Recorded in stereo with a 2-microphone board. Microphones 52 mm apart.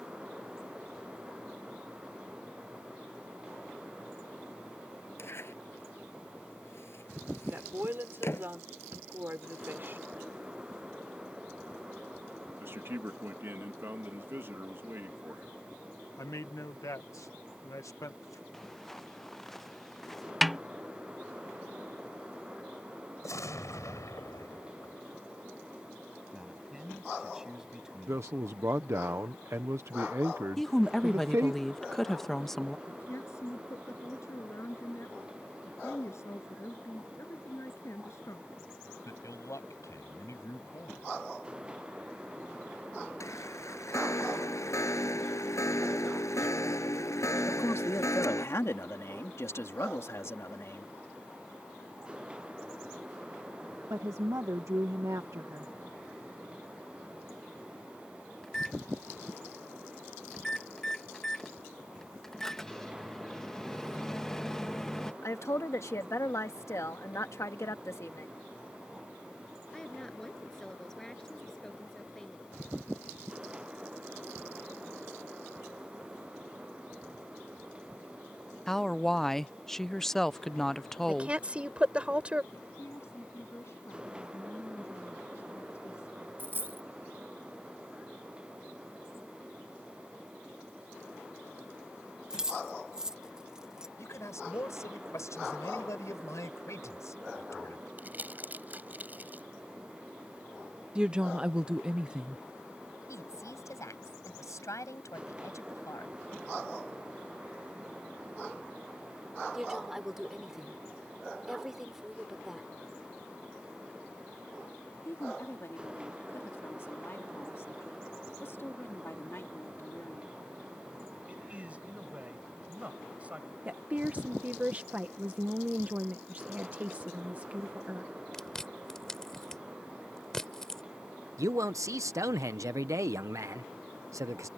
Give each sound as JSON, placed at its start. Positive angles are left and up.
{"t": 5.2, "sound": "a zipper", "side_deg": 50}
{"t": 7.5, "sound": "a woman speaking", "side_deg": -40}
{"t": 12.6, "sound": "a man speaking", "side_deg": -50}
{"t": 16.2, "sound": "a man speaking", "side_deg": 80}
{"t": 18.5, "sound": "footsteps", "side_deg": 5}
{"t": 20.4, "sound": "a snare drum", "side_deg": 0}
{"t": 23.2, "sound": "an explosion", "side_deg": 75}
{"t": 26.3, "sound": "a man speaking", "side_deg": -10}
{"t": 28.1, "sound": "a man speaking", "side_deg": -60}
{"t": 30.6, "sound": "a woman speaking", "side_deg": 5}
{"t": 32.9, "sound": "a woman speaking", "side_deg": 60}
{"t": 39.0, "sound": "a man speaking", "side_deg": 75}
{"t": 43.2, "sound": "a chime", "side_deg": 70}
{"t": 47.5, "sound": "a man speaking", "side_deg": 60}
{"t": 53.9, "sound": "a woman speaking", "side_deg": -75}
{"t": 58.4, "sound": "a microwave", "side_deg": 10}
{"t": 65.2, "sound": "a woman speaking", "side_deg": 70}
{"t": 69.7, "sound": "a woman speaking", "side_deg": 10}
{"t": 78.7, "sound": "a woman speaking", "side_deg": 10}
{"t": 81.1, "sound": "a woman speaking", "side_deg": -25}
{"t": 82.5, "sound": "a woman speaking", "side_deg": 55}
{"t": 86.4, "sound": "a dropped coin", "side_deg": -40}
{"t": 92.3, "sound": "keys jangling", "side_deg": -10}
{"t": 94.0, "sound": "a man speaking", "side_deg": 70}
{"t": 98.0, "sound": "crumpling", "side_deg": -35}
{"t": 101.0, "sound": "a woman speaking", "side_deg": -20}
{"t": 103.1, "sound": "a woman speaking", "side_deg": 75}
{"t": 109.5, "sound": "a woman speaking", "side_deg": -10}
{"t": 115.0, "sound": "a woman speaking", "side_deg": 50}
{"t": 121.3, "sound": "a man speaking", "side_deg": -25}
{"t": 123.7, "sound": "a woman speaking", "side_deg": -30}
{"t": 128.3, "sound": "chewing", "side_deg": 10}
{"t": 131.4, "sound": "a man speaking", "side_deg": -80}